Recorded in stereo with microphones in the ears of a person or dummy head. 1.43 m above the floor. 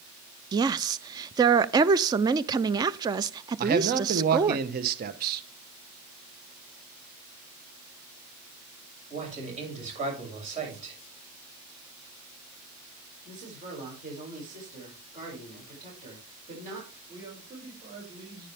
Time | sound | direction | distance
0.5 | a woman speaking | 25° right (ahead or behind) | 0.5 m
3.6 | a man speaking | 50° right (ahead or behind) | 1.0 m
9.1 | a man speaking | 40° right (ahead or behind) | 7.5 m
13.2 | a man speaking | 45° right (ahead or behind) | 6.5 m
17.1 | a man speaking | 30° right (ahead or behind) | 6.5 m